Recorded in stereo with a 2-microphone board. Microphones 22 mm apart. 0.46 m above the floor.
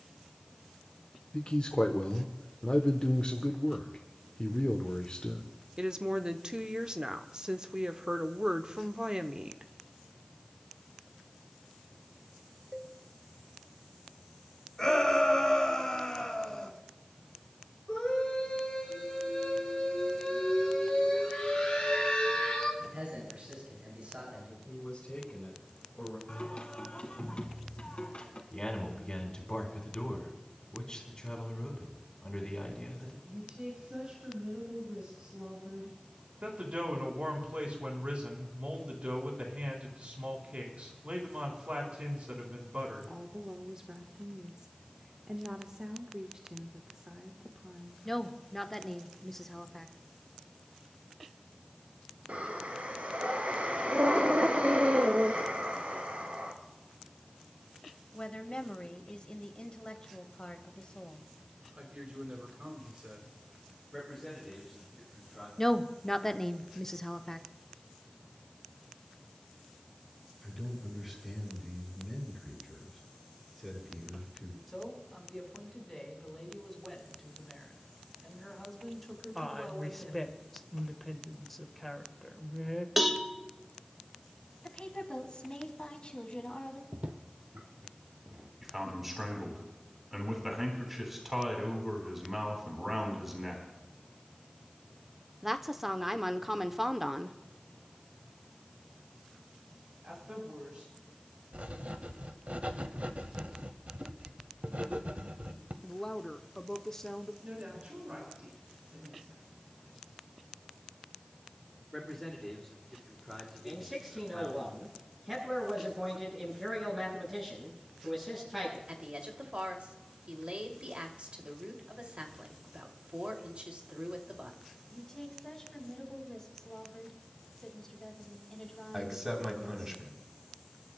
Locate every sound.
1.3 s a man speaking: 40° left (ahead or behind), 1.0 m
5.8 s a woman speaking: 35° right (ahead or behind), 0.8 m
12.7 s a cowbell: 40° right (ahead or behind), 1.3 m
14.8 s a shout: 15° left (ahead or behind), 5 m
17.9 s a scream: 25° left (ahead or behind), 4.5 m
22.8 s a man speaking: 50° right (ahead or behind), 6 m
24.6 s a man speaking: 45° left (ahead or behind), 4 m
26.3 s singing: 55° left (ahead or behind), 2.0 m
28.5 s a man speaking: 40° left (ahead or behind), 3.5 m
33.2 s a woman speaking: 40° right (ahead or behind), 5.5 m
36.4 s a man speaking: 55° right (ahead or behind), 3.5 m
43.1 s a woman speaking: 35° right (ahead or behind), 1.2 m
48.0 s a woman speaking: 15° left (ahead or behind), 1.1 m
52.3 s breathing: 70° right (ahead or behind), 1.6 m
58.1 s a woman speaking: 40° left (ahead or behind), 1.8 m
61.7 s a man speaking: 55° right (ahead or behind), 2.5 m
63.9 s a man speaking: 5° left (ahead or behind), 5 m
65.6 s a woman speaking: 15° left (ahead or behind), 0.8 m
70.4 s a man speaking: 5° right (ahead or behind), 8 m
74.7 s a man speaking: centre (ahead or behind), 4 m
79.3 s a woman speaking: centre (ahead or behind), 1.4 m
83.0 s a cowbell: 15° right (ahead or behind), 1.3 m
84.6 s a woman speaking: 40° left (ahead or behind), 2.5 m
86.9 s footsteps: 60° right (ahead or behind), 0.8 m; by 88.5 s 65° right (ahead or behind), 3 m
88.6 s a man speaking: 5° right (ahead or behind), 3.5 m
95.4 s a woman speaking: 10° right (ahead or behind), 0.8 m
100.0 s a woman speaking: 60° right (ahead or behind), 7 m
101.5 s writing: 80° right, 0.9 m
105.8 s a woman speaking: 20° left (ahead or behind), 0.7 m
107.4 s a woman speaking: 55° right (ahead or behind), 5.5 m
111.9 s a man speaking: 5° left (ahead or behind), 1.8 m
113.6 s a man speaking: 10° right (ahead or behind), 8 m
118.9 s a woman speaking: 55° right (ahead or behind), 2 m
124.9 s a woman speaking: 15° left (ahead or behind), 3.5 m
128.9 s a man speaking: 25° right (ahead or behind), 3.5 m